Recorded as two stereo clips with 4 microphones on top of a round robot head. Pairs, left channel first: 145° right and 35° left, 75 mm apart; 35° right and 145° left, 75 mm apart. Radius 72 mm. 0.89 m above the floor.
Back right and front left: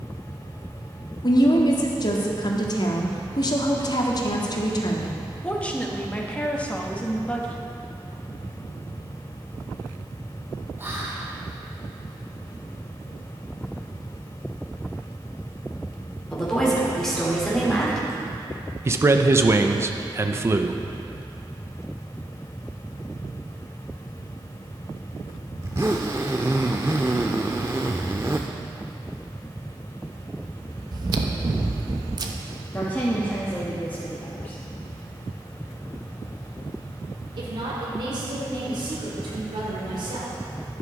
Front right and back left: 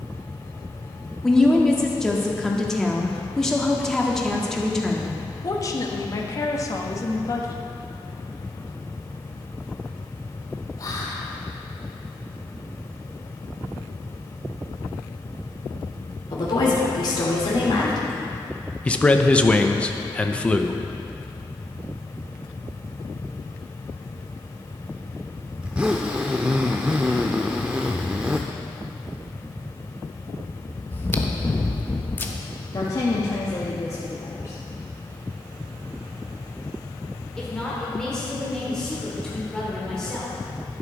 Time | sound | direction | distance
1.2 | a woman speaking | 115° right | 1.6 m
5.4 | a woman speaking | 75° right | 1.6 m
10.8 | whispering | 15° right | 1.2 m
16.3 | a woman speaking | 60° right | 3 m
18.9 | a man speaking | 30° left | 0.8 m
25.6 | a zipper | 75° left | 0.5 m
30.9 | chewing | 30° left | 1.1 m
32.7 | a woman speaking | 80° right | 1.4 m
37.4 | a woman speaking | 50° left | 4 m